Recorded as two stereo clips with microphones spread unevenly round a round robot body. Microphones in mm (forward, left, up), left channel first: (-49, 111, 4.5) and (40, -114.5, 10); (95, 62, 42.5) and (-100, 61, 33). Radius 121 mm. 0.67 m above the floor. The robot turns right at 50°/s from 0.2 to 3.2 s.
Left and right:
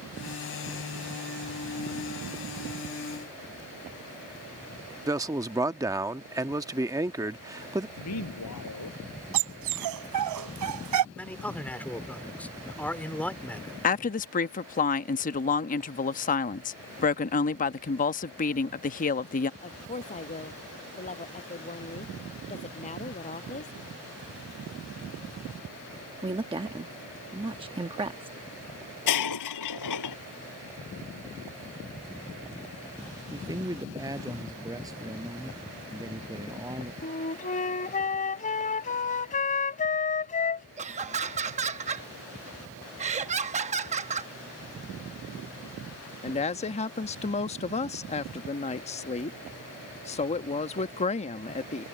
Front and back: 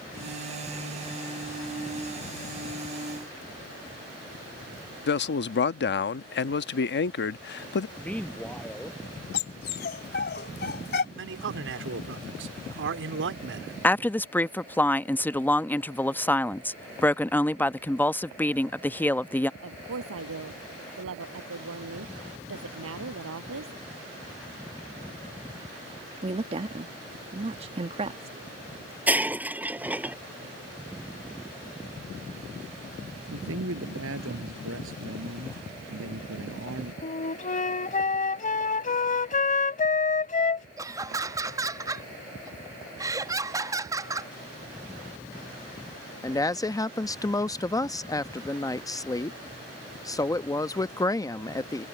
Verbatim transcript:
The vessel was brought down and was to be anchored, but meanwhile, many other natural products are in like manner. After this brief reply ensued a long interval of silence, broken only by the convulsive beating of the heel of the young. Of course I will, the lover echoed warmly. Does it matter what offers? We looked at her, much impressed. The thing with the badge on his breastbone, and then he put an arm. And as it happens to most of us after the night's sleep, so it was with Graham at the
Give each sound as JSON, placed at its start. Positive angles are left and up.
{"t": 5.1, "sound": "a man speaking", "azimuth_deg": 5}
{"t": 8.0, "sound": "a man speaking", "azimuth_deg": 85}
{"t": 9.3, "sound": "a dog barking", "azimuth_deg": -50}
{"t": 11.2, "sound": "a man speaking", "azimuth_deg": -165}
{"t": 13.8, "sound": "a woman speaking", "azimuth_deg": 80}
{"t": 19.6, "sound": "a woman speaking", "azimuth_deg": 175}
{"t": 26.2, "sound": "a woman speaking", "azimuth_deg": -135}
{"t": 29.1, "sound": "breaking glass", "azimuth_deg": 100}
{"t": 33.3, "sound": "a man speaking", "azimuth_deg": -145}
{"t": 37.0, "sound": "a flute", "azimuth_deg": 50}
{"t": 40.8, "sound": "laughter", "azimuth_deg": -115}
{"t": 46.2, "sound": "a woman speaking", "azimuth_deg": 65}